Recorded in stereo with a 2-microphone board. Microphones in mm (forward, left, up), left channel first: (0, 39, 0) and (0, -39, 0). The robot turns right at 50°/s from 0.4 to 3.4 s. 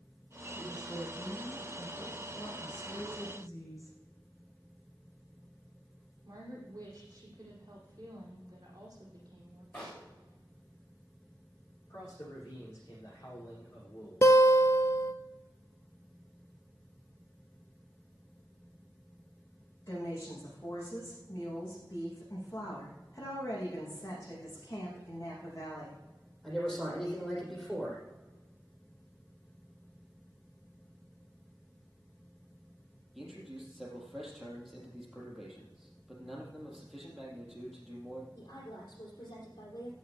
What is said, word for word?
Margaret wished she could have helped feeling that it also became more. Across the ravines came the howling of wolves. Donations of horses, mules, beef, and flour had already been sent to his camp in Napa Valley. I never saw anything like it before. He introduced several fresh terms into these perturbations, but none of them of sufficient magnitude to do more. The eyeglass was presented by William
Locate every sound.
0.6 s a woman speaking: 10° right, 6.5 m; by 4.0 s 135° left, 6.5 m
6.2 s a woman speaking: 45° right (ahead or behind), 5 m
9.7 s a pop: 15° left (ahead or behind), 8 m
11.9 s a man speaking: 40° left (ahead or behind), 7 m
14.2 s a guitar: 35° left (ahead or behind), 1.0 m
19.9 s a woman speaking: 35° left (ahead or behind), 5.5 m
26.4 s a man speaking: 5° left (ahead or behind), 5 m
33.1 s a man speaking: 5° right (ahead or behind), 3.5 m
38.4 s a woman speaking: 55° left (ahead or behind), 4 m